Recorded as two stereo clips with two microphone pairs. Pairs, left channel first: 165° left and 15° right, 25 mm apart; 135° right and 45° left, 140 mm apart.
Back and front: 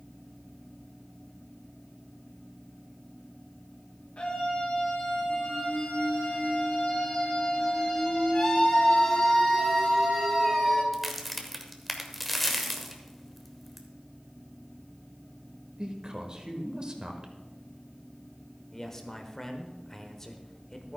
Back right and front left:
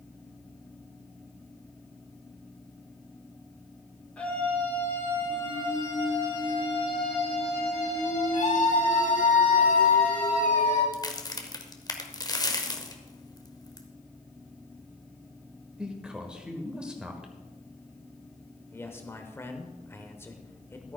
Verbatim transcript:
Because you must not. Yes, my friend, I answered. It was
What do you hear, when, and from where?
4.2 s a scream: 145° left, 4 m; by 10.8 s 120° right, 4 m
10.9 s a crack: 110° right, 1.2 m
15.8 s a man speaking: 35° right, 1.5 m
18.7 s a man speaking: 165° right, 1.0 m